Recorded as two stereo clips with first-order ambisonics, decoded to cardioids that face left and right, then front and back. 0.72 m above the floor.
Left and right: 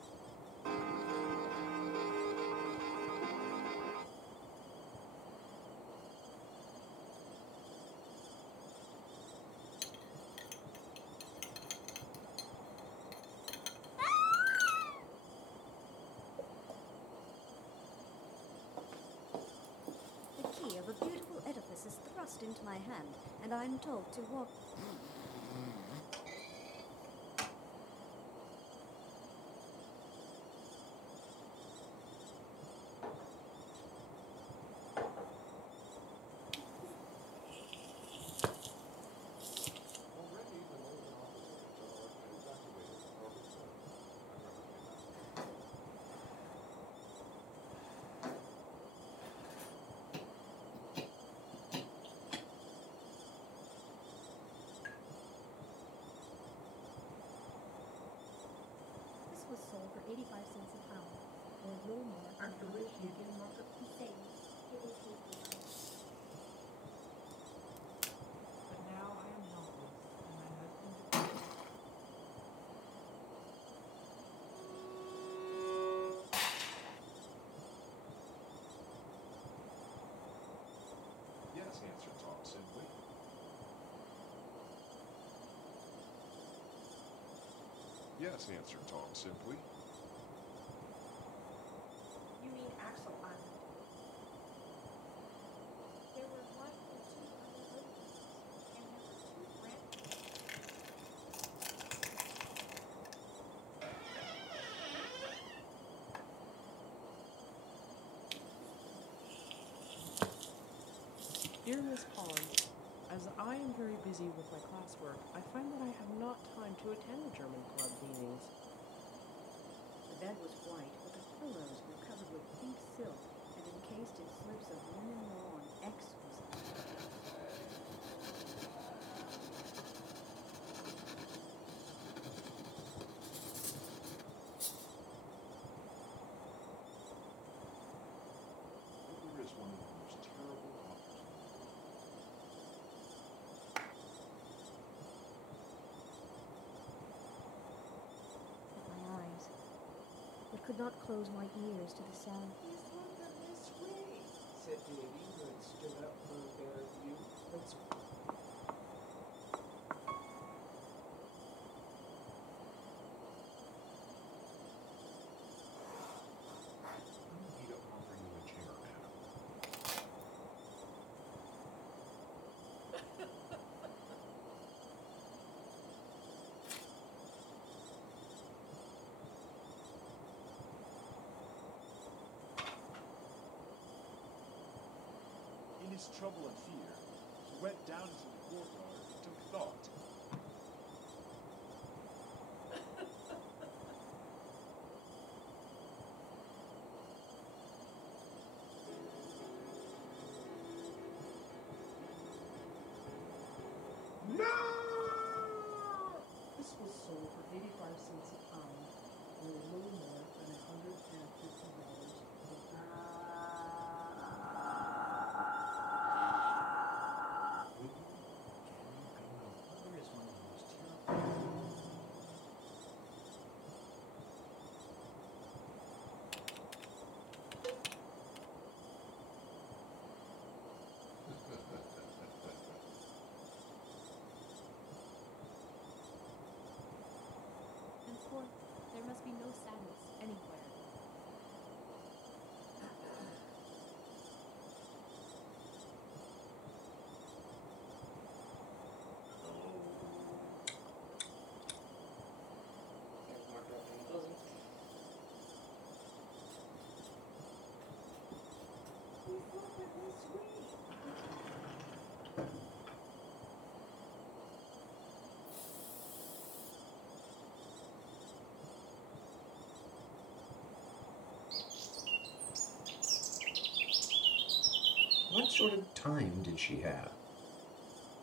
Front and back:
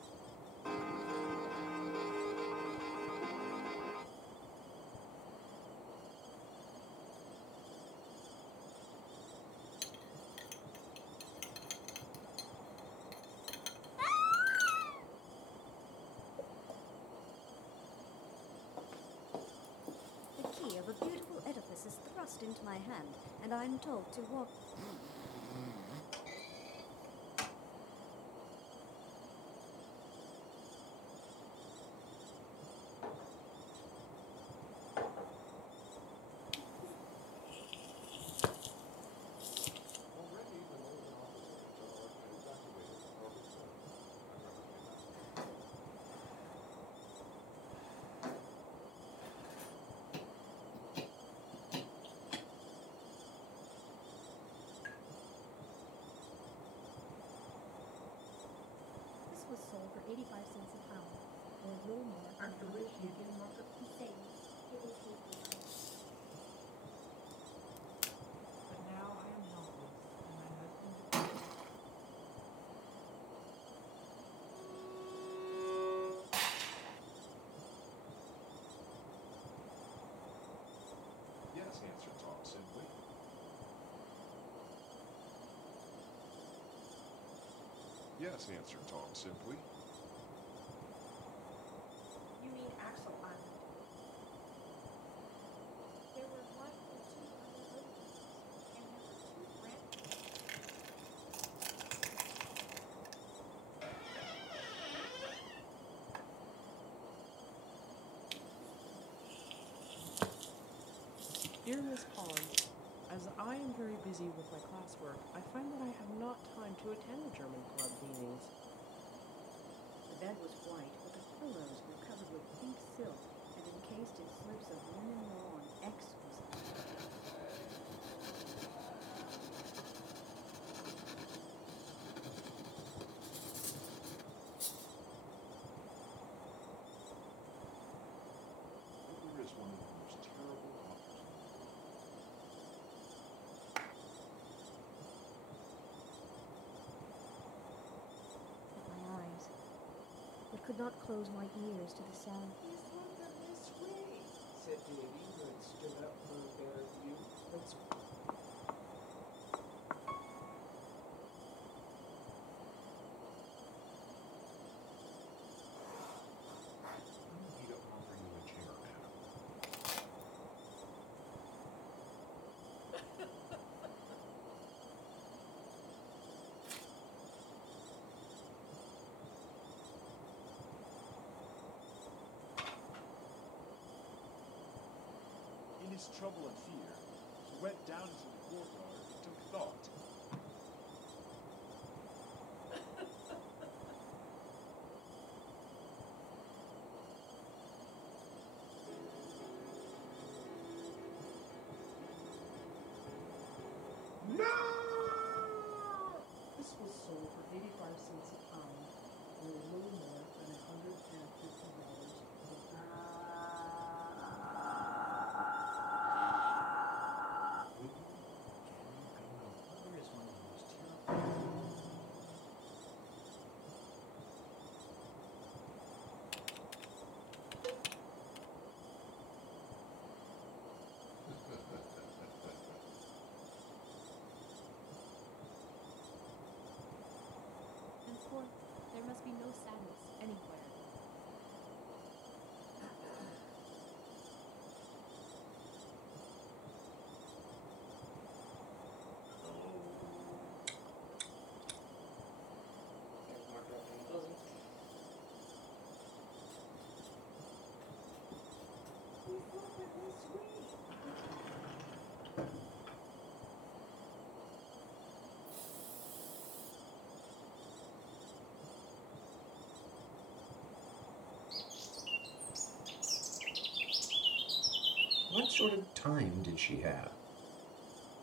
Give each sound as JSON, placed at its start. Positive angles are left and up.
{"t": 0.7, "sound": "a piano", "azimuth_deg": -80, "distance_m": 2.0}
{"t": 9.8, "sound": "a clink", "azimuth_deg": 50, "distance_m": 0.9}
{"t": 14.0, "sound": "a baby crying", "azimuth_deg": 50, "distance_m": 0.7}
{"t": 16.4, "sound": "footsteps", "azimuth_deg": -35, "distance_m": 2.5}
{"t": 20.4, "sound": "a woman speaking", "azimuth_deg": 10, "distance_m": 0.6}
{"t": 24.6, "sound": "a zipper", "azimuth_deg": 105, "distance_m": 0.6}
{"t": 26.1, "sound": "a clunk", "azimuth_deg": -15, "distance_m": 3.5}
{"t": 33.0, "sound": "a clink", "azimuth_deg": 15, "distance_m": 2.0}
{"t": 36.5, "sound": "crushing", "azimuth_deg": -10, "distance_m": 0.6}
{"t": 40.1, "sound": "a man speaking", "azimuth_deg": -15, "distance_m": 1.8}
{"t": 45.1, "sound": "a drawer", "azimuth_deg": 30, "distance_m": 2.5}
{"t": 50.1, "sound": "ticking", "azimuth_deg": 20, "distance_m": 4.5}
{"t": 54.8, "sound": "tapping", "azimuth_deg": 40, "distance_m": 3.0}
{"t": 59.3, "sound": "a woman speaking", "azimuth_deg": -170, "distance_m": 0.7}
{"t": 62.4, "sound": "a woman speaking", "azimuth_deg": 25, "distance_m": 6.0}
{"t": 63.8, "sound": "a woman speaking", "azimuth_deg": 45, "distance_m": 1.9}
{"t": 65.3, "sound": "tape being pulled", "azimuth_deg": 10, "distance_m": 0.7}
{"t": 68.7, "sound": "a woman speaking", "azimuth_deg": 20, "distance_m": 3.5}
{"t": 71.1, "sound": "breaking glass", "azimuth_deg": 110, "distance_m": 1.1}
{"t": 74.5, "sound": "a violin", "azimuth_deg": 40, "distance_m": 5.0}
{"t": 76.3, "sound": "a gunshot", "azimuth_deg": 140, "distance_m": 0.8}
{"t": 81.5, "sound": "a man speaking", "azimuth_deg": 10, "distance_m": 3.5}
{"t": 88.2, "sound": "a man speaking", "azimuth_deg": 100, "distance_m": 0.7}
{"t": 92.4, "sound": "a woman speaking", "azimuth_deg": 15, "distance_m": 5.0}
{"t": 96.2, "sound": "a woman speaking", "azimuth_deg": 105, "distance_m": 1.3}
{"t": 99.9, "sound": "crushing", "azimuth_deg": 155, "distance_m": 1.0}
{"t": 103.8, "sound": "a squeak", "azimuth_deg": -45, "distance_m": 3.0}
{"t": 106.1, "sound": "chopping", "azimuth_deg": 150, "distance_m": 1.8}
{"t": 108.3, "sound": "crushing", "azimuth_deg": -125, "distance_m": 0.6}
{"t": 111.7, "sound": "a woman speaking", "azimuth_deg": 85, "distance_m": 0.6}
{"t": 117.8, "sound": "keys jangling", "azimuth_deg": 55, "distance_m": 5.5}
{"t": 120.1, "sound": "a woman speaking", "azimuth_deg": 170, "distance_m": 1.1}
{"t": 126.5, "sound": "writing", "azimuth_deg": 35, "distance_m": 0.7}
{"t": 133.2, "sound": "cutlery clinking", "azimuth_deg": 25, "distance_m": 5.0}
{"t": 139.1, "sound": "a man speaking", "azimuth_deg": 155, "distance_m": 1.4}
{"t": 143.8, "sound": "a clap", "azimuth_deg": -140, "distance_m": 0.7}
{"t": 148.8, "sound": "a woman speaking", "azimuth_deg": 90, "distance_m": 0.6}
{"t": 152.6, "sound": "a woman speaking", "azimuth_deg": -5, "distance_m": 2.0}
{"t": 157.9, "sound": "knocking", "azimuth_deg": -30, "distance_m": 0.5}
{"t": 160.1, "sound": "a piano", "azimuth_deg": -95, "distance_m": 1.0}
{"t": 165.7, "sound": "writing", "azimuth_deg": 20, "distance_m": 5.5}
{"t": 167.3, "sound": "a man speaking", "azimuth_deg": -10, "distance_m": 1.8}
{"t": 169.6, "sound": "a crack", "azimuth_deg": -25, "distance_m": 1.1}
{"t": 172.9, "sound": "a giggle", "azimuth_deg": -35, "distance_m": 0.9}
{"t": 176.6, "sound": "tearing paper", "azimuth_deg": 110, "distance_m": 1.5}
{"t": 182.6, "sound": "dishes clattering", "azimuth_deg": 10, "distance_m": 5.0}
{"t": 185.8, "sound": "a man speaking", "azimuth_deg": -40, "distance_m": 1.1}
{"t": 190.0, "sound": "tape being pulled", "azimuth_deg": 60, "distance_m": 1.2}
{"t": 192.7, "sound": "a giggle", "azimuth_deg": 45, "distance_m": 2.0}
{"t": 198.9, "sound": "a piano", "azimuth_deg": 30, "distance_m": 6.0}
{"t": 204.2, "sound": "a scream", "azimuth_deg": 135, "distance_m": 1.1}
{"t": 206.6, "sound": "a woman speaking", "azimuth_deg": 0, "distance_m": 3.5}
{"t": 212.7, "sound": "frying", "azimuth_deg": 40, "distance_m": 5.5}
{"t": 217.7, "sound": "a man speaking", "azimuth_deg": 40, "distance_m": 5.5}
{"t": 219.7, "sound": "a man speaking", "azimuth_deg": 5, "distance_m": 3.0}
{"t": 221.1, "sound": "a door slam", "azimuth_deg": 50, "distance_m": 4.0}
{"t": 226.3, "sound": "typing on a keyboard", "azimuth_deg": 10, "distance_m": 0.5}
{"t": 227.6, "sound": "a cowbell", "azimuth_deg": -155, "distance_m": 1.0}
{"t": 231.1, "sound": "laughter", "azimuth_deg": 20, "distance_m": 2.5}
{"t": 238.1, "sound": "a woman speaking", "azimuth_deg": 165, "distance_m": 0.7}
{"t": 242.8, "sound": "throat clearing", "azimuth_deg": 40, "distance_m": 5.0}
{"t": 249.3, "sound": "singing", "azimuth_deg": 65, "distance_m": 3.0}
{"t": 250.7, "sound": "chewing", "azimuth_deg": 115, "distance_m": 1.4}
{"t": 253.2, "sound": "writing", "azimuth_deg": -40, "distance_m": 3.0}
{"t": 259.2, "sound": "a woman speaking", "azimuth_deg": 50, "distance_m": 4.5}
{"t": 260.9, "sound": "a sliding door", "azimuth_deg": 30, "distance_m": 3.0}
{"t": 265.4, "sound": "a hiss", "azimuth_deg": 145, "distance_m": 1.7}
{"t": 271.5, "sound": "a bird", "azimuth_deg": -90, "distance_m": 0.6}
{"t": 275.3, "sound": "a man speaking", "azimuth_deg": 160, "distance_m": 1.8}